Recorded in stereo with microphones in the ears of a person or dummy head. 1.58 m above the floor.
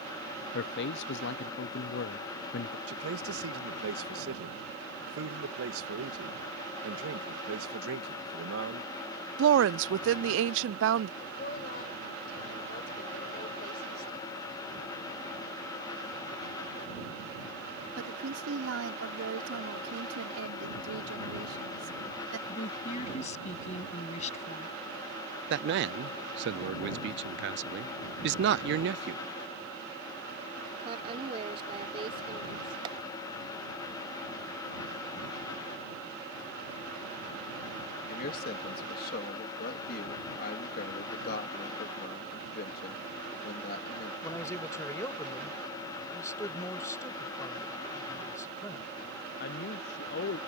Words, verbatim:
Her face was like an open word. When she placed a seat in the place for sitting, food in the place for eating, and drink in the place for drinking for the man. Florence within the ancient bound. But the princely line of Yoritomo came to an end in three generations. We hear his speaking unwished for. That man, said Lord Wisbeach impassively, is not your nephew. Caught unawares by a base influence. In your sentence was shown with what view I regarded the document of one convention when that night. When I was able to reopen them, I stood more stupefied and surprised. I knew she always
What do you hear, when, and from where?
0.5 s a man speaking: 65° left (ahead or behind)
2.9 s a man speaking: 85° right
9.4 s a woman speaking: 65° right (ahead or behind)
11.2 s a woman speaking: 55° left (ahead or behind)
18.0 s a woman speaking: 85° right
22.5 s a woman speaking: 45° left (ahead or behind)
25.5 s a man speaking: 60° right (ahead or behind)
30.8 s a woman speaking: 25° right (ahead or behind)
32.9 s tapping: 20° right (ahead or behind)
38.1 s a man speaking: 60° left (ahead or behind)
44.2 s a man speaking: 20° left (ahead or behind)
49.4 s a man speaking: 55° left (ahead or behind)